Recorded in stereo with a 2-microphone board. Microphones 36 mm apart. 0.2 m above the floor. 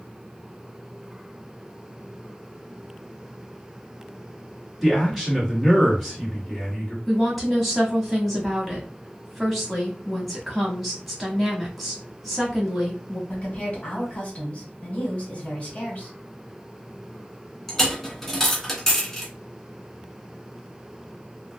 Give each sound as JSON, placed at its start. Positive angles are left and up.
{"t": 4.8, "sound": "a man speaking", "side_deg": -5, "distance_m": 1.5}
{"t": 7.1, "sound": "a woman speaking", "side_deg": 0, "distance_m": 1.0}
{"t": 13.3, "sound": "a woman speaking", "side_deg": 30, "distance_m": 1.4}
{"t": 17.7, "sound": "a dropped coin", "side_deg": 10, "distance_m": 1.0}